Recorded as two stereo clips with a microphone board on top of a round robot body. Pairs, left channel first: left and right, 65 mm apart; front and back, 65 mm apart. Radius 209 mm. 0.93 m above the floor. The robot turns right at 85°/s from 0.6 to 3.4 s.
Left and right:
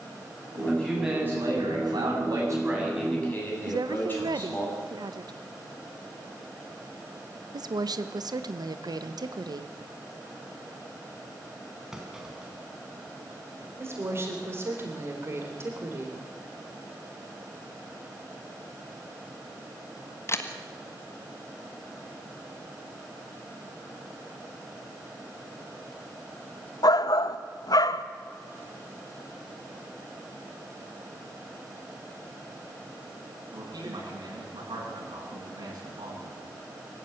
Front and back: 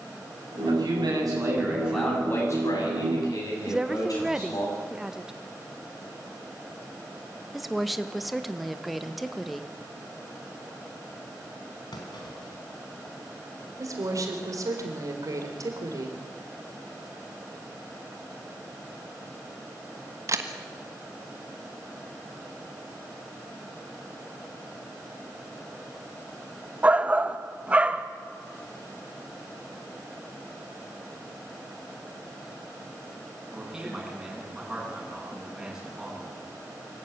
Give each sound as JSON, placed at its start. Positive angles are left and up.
{"t": 0.7, "sound": "a man speaking", "azimuth_deg": 155, "distance_m": 8.0}
{"t": 3.7, "sound": "a woman speaking", "azimuth_deg": -100, "distance_m": 0.9}
{"t": 7.5, "sound": "a woman speaking", "azimuth_deg": -90, "distance_m": 1.5}
{"t": 11.9, "sound": "a clunk", "azimuth_deg": -10, "distance_m": 3.0}
{"t": 13.8, "sound": "a woman speaking", "azimuth_deg": -145, "distance_m": 4.0}
{"t": 20.3, "sound": "a camera shutter", "azimuth_deg": 140, "distance_m": 1.5}
{"t": 26.8, "sound": "a shout", "azimuth_deg": 110, "distance_m": 1.3}
{"t": 33.5, "sound": "a man speaking", "azimuth_deg": -100, "distance_m": 10.0}